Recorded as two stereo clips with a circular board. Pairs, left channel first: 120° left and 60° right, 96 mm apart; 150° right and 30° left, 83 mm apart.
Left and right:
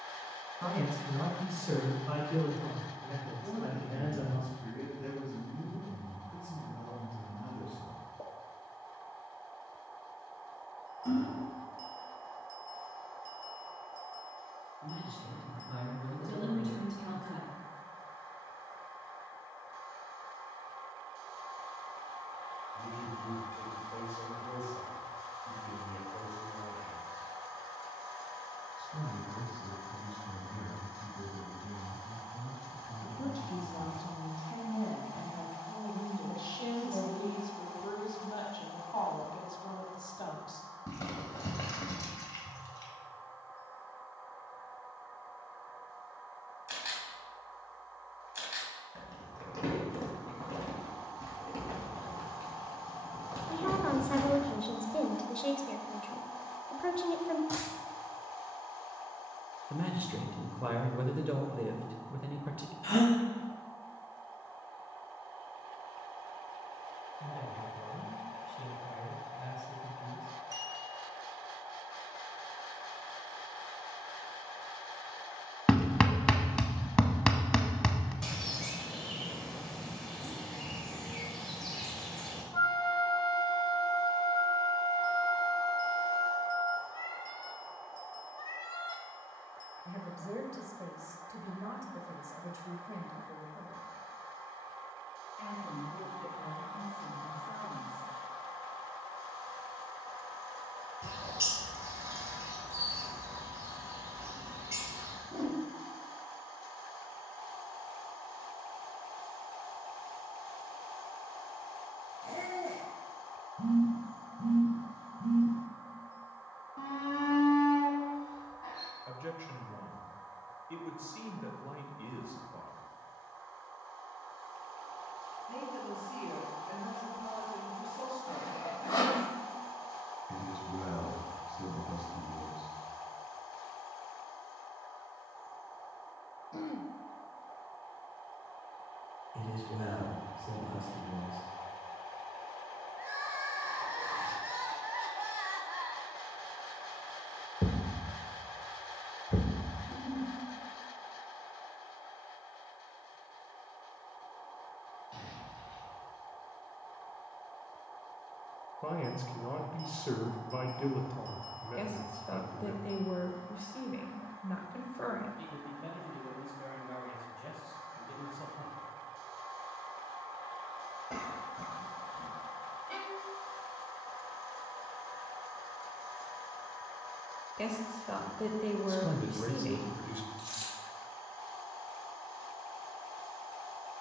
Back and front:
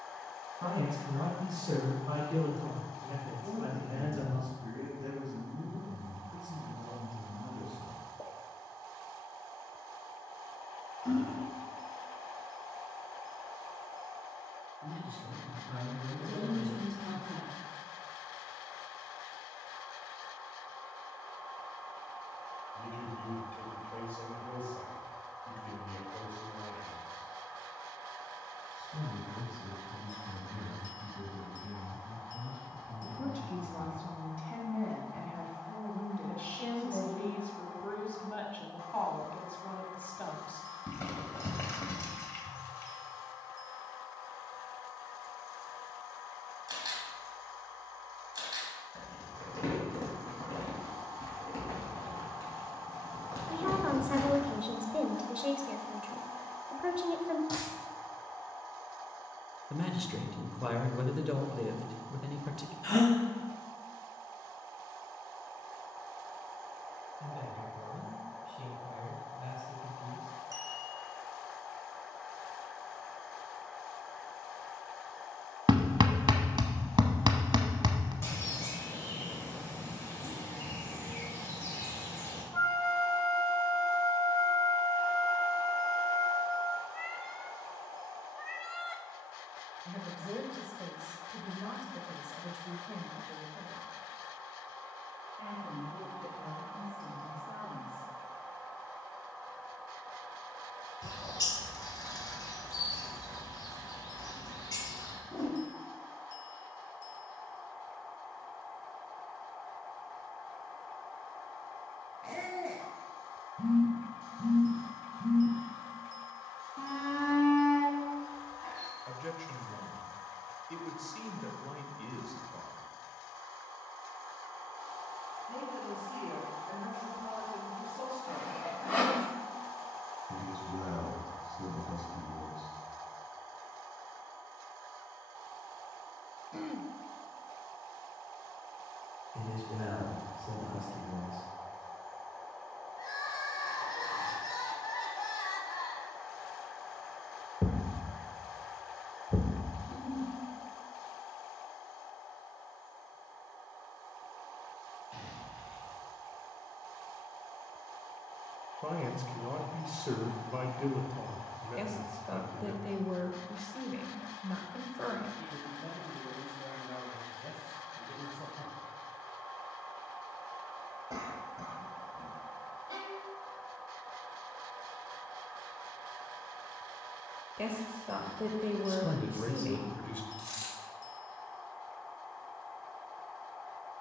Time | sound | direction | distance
0.6 | a man speaking | 10° left | 3 m
3.4 | a man speaking | 5° left | 1.9 m
8.2 | a pop | 170° left | 2.5 m
11.1 | hammering | 175° left | 1.6 m
14.8 | a man speaking | 35° right | 4 m
16.2 | a woman speaking | 20° right | 3.5 m
22.8 | a man speaking | 155° left | 1.8 m
28.8 | a man speaking | 35° right | 4 m
33.0 | a woman speaking | 150° left | 1.7 m
36.3 | a woman speaking | 145° left | 1.7 m
40.9 | crumpling | 165° left | 1.5 m
46.7 | a camera shutter | straight ahead | 2.5 m
49.0 | crumpling | 105° right | 2.5 m
53.5 | a woman speaking | 65° left | 0.8 m
57.5 | a dropped coin | 125° right | 1.9 m
59.7 | a man speaking | 55° right | 0.9 m
62.8 | a gasp | 170° left | 2.5 m
67.2 | a man speaking | 150° right | 4 m
70.5 | a clink | 10° right | 2.0 m
75.7 | hammering | 40° left | 0.8 m
78.2 | a bird | 160° right | 1.6 m
82.5 | a flute | 165° left | 0.8 m
86.9 | a cat meowing | 125° left | 0.9 m
89.8 | a woman speaking | 40° right | 1.3 m
95.4 | a woman speaking | 135° right | 3 m
101.0 | a bird | 120° right | 1.2 m
105.3 | a whoosh | 105° right | 1.8 m
112.2 | a squeak | 50° right | 2.5 m
113.6 | a phone buzzing | 55° right | 2 m
116.8 | a shout | 160° left | 2.5 m
119.1 | a man speaking | 60° right | 1.2 m
125.5 | a woman speaking | 35° right | 3.5 m
128.3 | sawing | 150° left | 1.8 m
130.3 | a man speaking | 10° left | 3 m
136.5 | throat clearing | 110° left | 0.6 m
139.3 | a man speaking | 40° right | 4 m
143.0 | crying | 125° right | 1.5 m
147.6 | a thud | 130° left | 1.4 m
149.8 | a giggle | 155° right | 3.5 m
155.1 | an explosion | 45° right | 2.5 m
158.8 | a man speaking | 75° left | 0.9 m
161.7 | a woman speaking | 135° left | 0.9 m
165.4 | a man speaking | 165° right | 1.5 m
171.1 | a cough | 20° left | 1.5 m
172.9 | a violin | 15° left | 1.4 m
177.6 | a woman speaking | 15° left | 1.2 m
178.9 | a man speaking | 105° right | 1.1 m
180.4 | a dropped coin | 25° right | 3 m